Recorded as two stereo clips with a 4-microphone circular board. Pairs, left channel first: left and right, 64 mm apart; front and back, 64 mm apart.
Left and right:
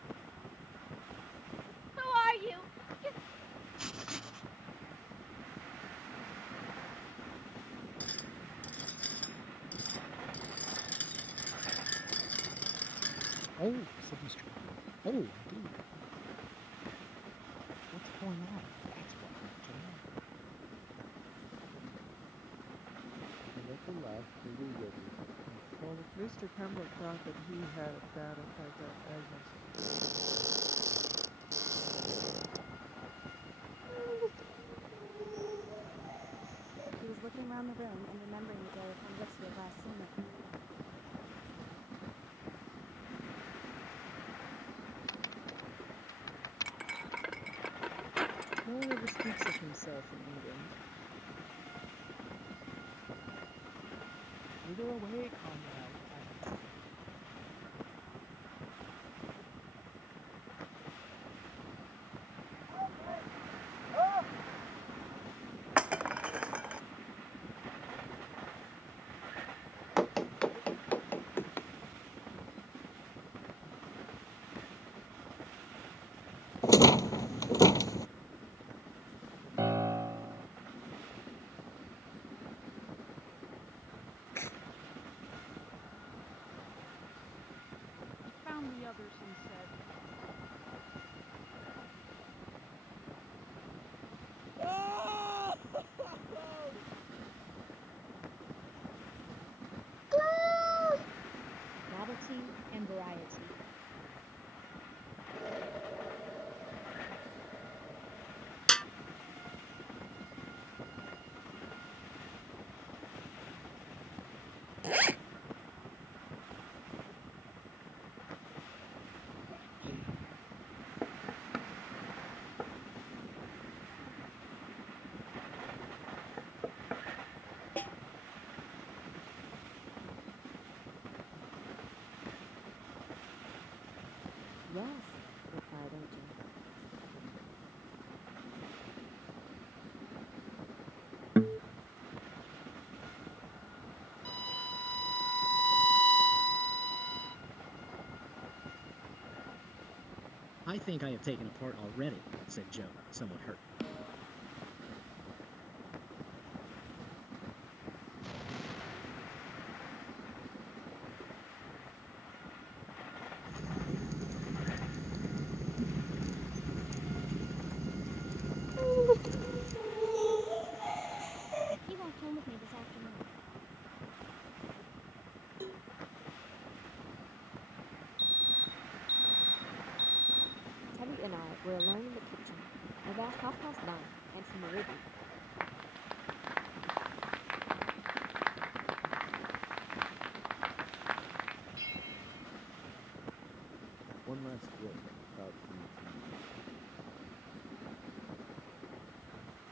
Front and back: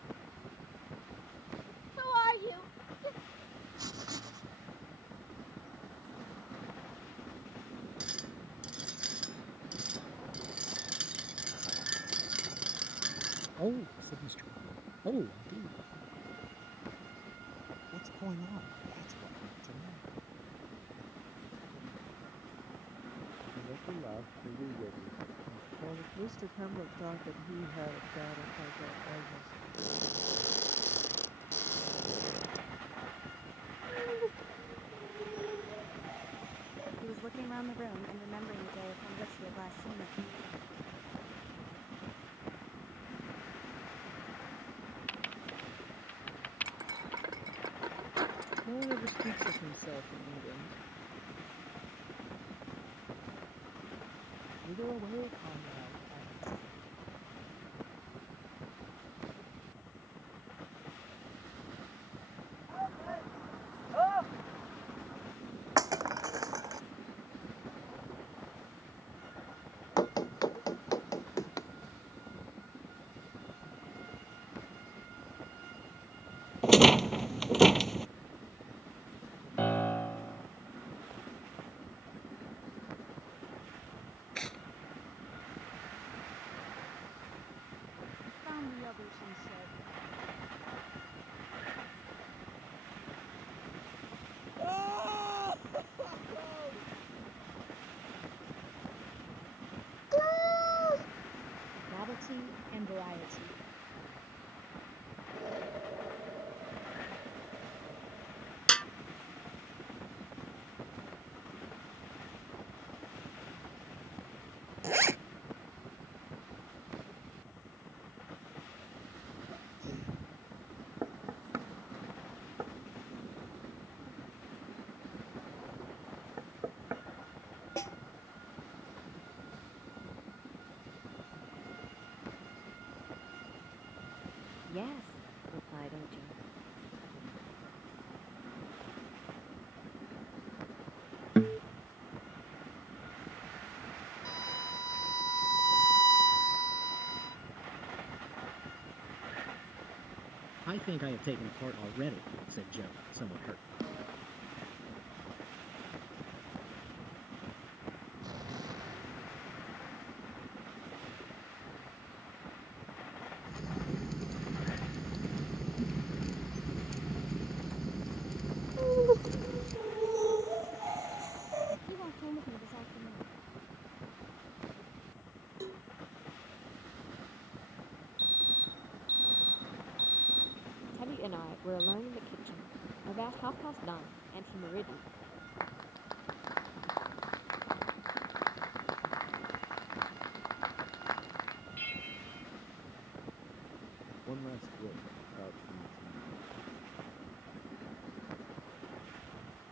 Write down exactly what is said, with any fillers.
Who are you? Oh, flippy street. Oh, dude. What's going on? That's what I want to know. Directly left, Google Yeti. Well, if Mister Pembroke thought that he had a status like that as a... He was looking around the room and remembering the day upon which he had last seen it. No one ever speaks of himself in England. Wiggle away, comrade. I... Found the others and said, "Oh!" Novelty and variety. Yes, replied Ojo. I think I have taken a part already, said Joe, somewhat hurt. He walked home with me this afternoon. Teddy and I were alone in the kitchen, about half past nine, Auntie Meriby. One last word about Fantine.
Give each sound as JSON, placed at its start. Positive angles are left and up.
{"t": 2.0, "sound": "a shout", "azimuth_deg": -10}
{"t": 3.8, "sound": "writing", "azimuth_deg": -170}
{"t": 8.0, "sound": "a clink", "azimuth_deg": 125}
{"t": 13.6, "sound": "a man speaking", "azimuth_deg": 145}
{"t": 17.9, "sound": "a man speaking", "azimuth_deg": 155}
{"t": 23.5, "sound": "a man speaking", "azimuth_deg": -125}
{"t": 26.1, "sound": "a woman speaking", "azimuth_deg": 165}
{"t": 29.7, "sound": "crushing", "azimuth_deg": -50}
{"t": 33.9, "sound": "laughter", "azimuth_deg": -115}
{"t": 37.0, "sound": "a woman speaking", "azimuth_deg": -85}
{"t": 40.2, "sound": "a guitar", "azimuth_deg": -125}
{"t": 45.1, "sound": "typing on a keyboard", "azimuth_deg": 65}
{"t": 46.6, "sound": "cutlery clinking", "azimuth_deg": -170}
{"t": 48.6, "sound": "a woman speaking", "azimuth_deg": 55}
{"t": 54.6, "sound": "a woman speaking", "azimuth_deg": 170}
{"t": 56.4, "sound": "a gunshot", "azimuth_deg": -45}
{"t": 62.7, "sound": "a shout", "azimuth_deg": -100}
{"t": 65.8, "sound": "breaking glass", "azimuth_deg": -160}
{"t": 70.0, "sound": "running footsteps", "azimuth_deg": -5}
{"t": 76.6, "sound": "a rattle", "azimuth_deg": 85}
{"t": 79.6, "sound": "a piano", "azimuth_deg": -60}
{"t": 84.3, "sound": "tearing paper", "azimuth_deg": 75}
{"t": 88.3, "sound": "a woman speaking", "azimuth_deg": 160}
{"t": 94.6, "sound": "crying", "azimuth_deg": -140}
{"t": 100.1, "sound": "a cat meowing", "azimuth_deg": -10}
{"t": 101.9, "sound": "a woman speaking", "azimuth_deg": -140}
{"t": 105.3, "sound": "an explosion", "azimuth_deg": 180}
{"t": 108.7, "sound": "a snare drum", "azimuth_deg": 40}
{"t": 114.8, "sound": "a zipper", "azimuth_deg": -145}
{"t": 119.5, "sound": "a sneeze", "azimuth_deg": -150}
{"t": 121.0, "sound": "knocking", "azimuth_deg": -175}
{"t": 127.8, "sound": "a snare drum", "azimuth_deg": 30}
{"t": 134.7, "sound": "a woman speaking", "azimuth_deg": -105}
{"t": 141.4, "sound": "a guitar", "azimuth_deg": -70}
{"t": 144.2, "sound": "a violin", "azimuth_deg": 25}
{"t": 150.7, "sound": "a man speaking", "azimuth_deg": 165}
{"t": 153.8, "sound": "a snare drum", "azimuth_deg": 175}
{"t": 158.2, "sound": "an explosion", "azimuth_deg": 180}
{"t": 163.5, "sound": "a crack", "azimuth_deg": -80}
{"t": 168.8, "sound": "laughter", "azimuth_deg": 175}
{"t": 171.9, "sound": "a woman speaking", "azimuth_deg": -10}
{"t": 175.6, "sound": "a cowbell", "azimuth_deg": -140}
{"t": 178.2, "sound": "a fire alarm", "azimuth_deg": -135}
{"t": 180.9, "sound": "a woman speaking", "azimuth_deg": -55}
{"t": 185.6, "sound": "a clap", "azimuth_deg": -20}
{"t": 191.8, "sound": "a bell", "azimuth_deg": -60}
{"t": 194.3, "sound": "a man speaking", "azimuth_deg": 0}